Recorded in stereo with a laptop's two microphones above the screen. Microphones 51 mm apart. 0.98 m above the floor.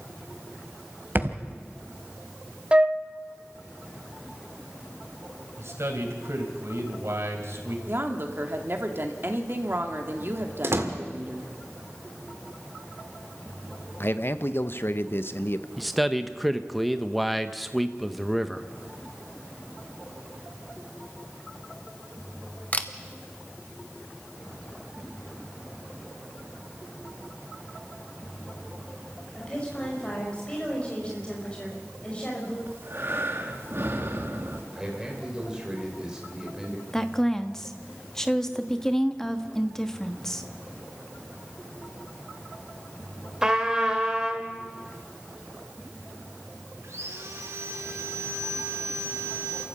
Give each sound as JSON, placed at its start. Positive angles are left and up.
{"t": 1.1, "sound": "a thud", "side_deg": -45, "distance_m": 2.5}
{"t": 2.7, "sound": "a flute", "side_deg": -25, "distance_m": 1.0}
{"t": 5.6, "sound": "a man speaking", "side_deg": -70, "distance_m": 4.5}
{"t": 7.9, "sound": "a woman speaking", "side_deg": -50, "distance_m": 2.5}
{"t": 10.6, "sound": "a door slam", "side_deg": -55, "distance_m": 2.0}
{"t": 14.0, "sound": "a man speaking", "side_deg": 50, "distance_m": 1.0}
{"t": 15.8, "sound": "a man speaking", "side_deg": 0, "distance_m": 0.9}
{"t": 22.7, "sound": "a camera shutter", "side_deg": 35, "distance_m": 1.1}
{"t": 29.4, "sound": "a woman speaking", "side_deg": 25, "distance_m": 5.5}
{"t": 32.7, "sound": "breathing", "side_deg": -55, "distance_m": 1.9}
{"t": 34.7, "sound": "a man speaking", "side_deg": -15, "distance_m": 3.0}
{"t": 36.9, "sound": "a woman speaking", "side_deg": 10, "distance_m": 1.1}
{"t": 43.4, "sound": "a trumpet", "side_deg": -10, "distance_m": 2.0}
{"t": 46.8, "sound": "sawing", "side_deg": -75, "distance_m": 3.0}